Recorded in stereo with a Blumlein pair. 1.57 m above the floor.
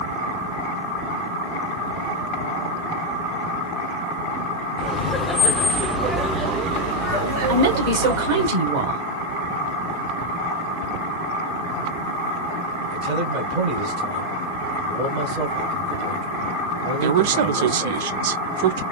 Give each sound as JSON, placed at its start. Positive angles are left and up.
{"t": 4.8, "sound": "laughter", "azimuth_deg": 30, "distance_m": 0.9}
{"t": 7.5, "sound": "a woman speaking", "azimuth_deg": -50, "distance_m": 2.5}
{"t": 12.9, "sound": "a man speaking", "azimuth_deg": -40, "distance_m": 1.7}
{"t": 17.0, "sound": "a man speaking", "azimuth_deg": -55, "distance_m": 0.7}